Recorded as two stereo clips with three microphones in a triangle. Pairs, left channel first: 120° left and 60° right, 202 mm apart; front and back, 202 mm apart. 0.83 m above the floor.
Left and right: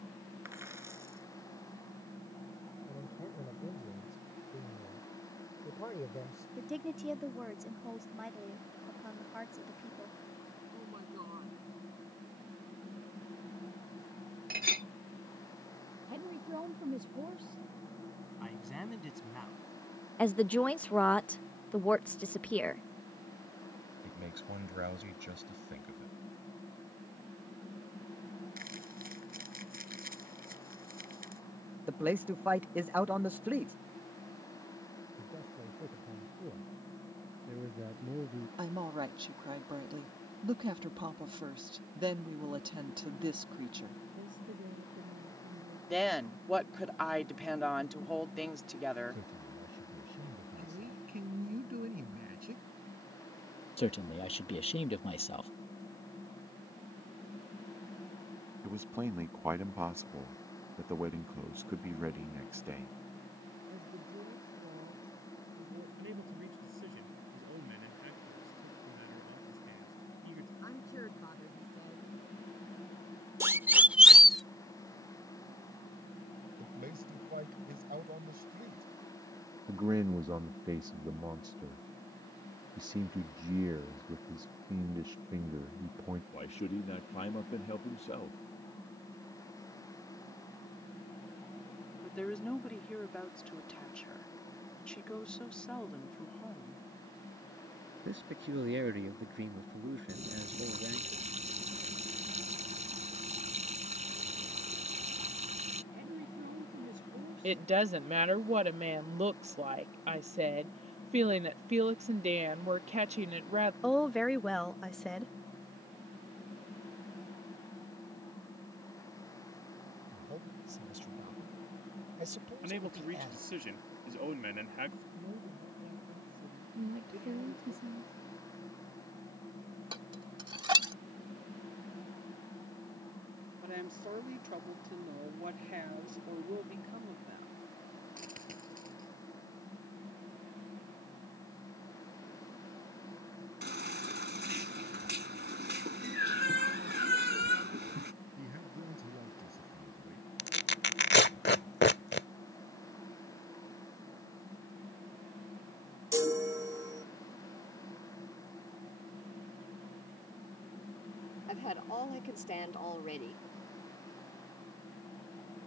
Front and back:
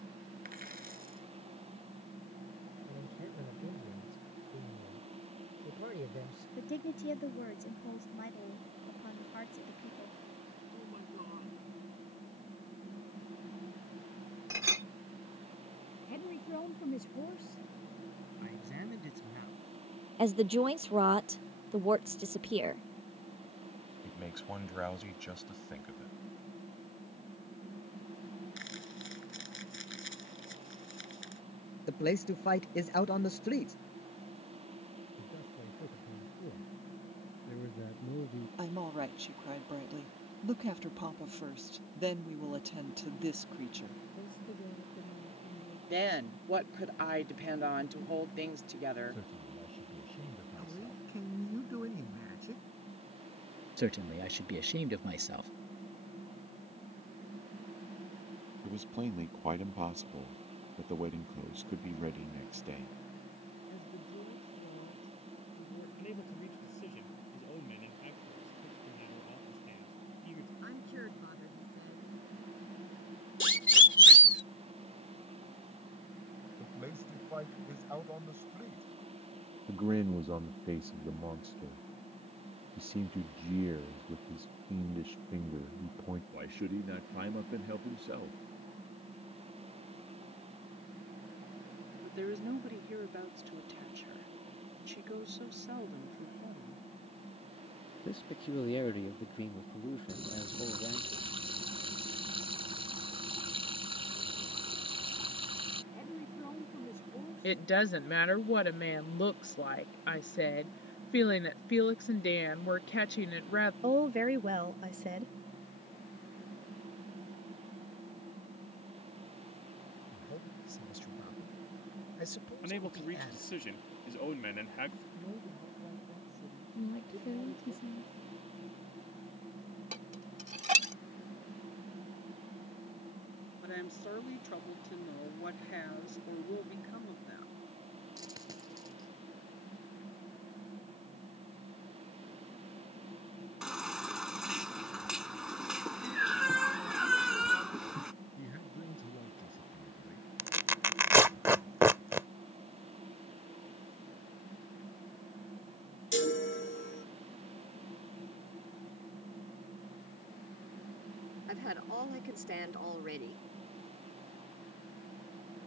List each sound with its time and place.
0.5 s a dropped coin: 140° right
2.9 s a man speaking: 165° right
6.6 s a woman speaking: 30° left
10.7 s a woman speaking: 125° right
14.5 s a clink: 105° right
16.1 s a woman speaking: 5° right
18.4 s a man speaking: 150° right
20.2 s a woman speaking: 165° right
24.0 s a man speaking: 90° right
28.6 s crumpling: 15° right
31.9 s a man speaking: 20° left
35.2 s a man speaking: 15° left
38.6 s a woman speaking: 125° right
44.2 s a woman speaking: 45° right
45.9 s a woman speaking: 150° right
49.1 s a man speaking: 85° right
50.6 s a man speaking: 105° right
53.8 s a man speaking: 175° left
58.6 s a man speaking: 135° right
63.7 s a woman speaking: 15° right
66.0 s a man speaking: 55° right
70.6 s a woman speaking: 165° right
73.4 s a siren: 15° left; by 74.4 s 30° left
76.6 s a man speaking: 100° right
79.7 s a man speaking: 125° right
86.3 s a man speaking: 175° left
92.0 s a woman speaking: 155° right
98.0 s a man speaking: 60° right
100.1 s a running tap: 115° right
105.9 s a woman speaking: 75° right
107.4 s a woman speaking: 10° right
113.8 s a woman speaking: 155° right
120.1 s a man speaking: 10° right
122.6 s a man speaking: 30° right
125.2 s a woman speaking: 105° right
126.8 s a woman speaking: 35° right
129.9 s dishes clattering: 130° right
133.6 s a woman speaking: 15° right
138.2 s a dropped coin: 110° right
143.6 s a baby crying: 95° right
148.4 s a man speaking: 20° right
150.4 s tearing paper: 100° left
156.1 s a chime: 15° left
161.5 s a woman speaking: 170° left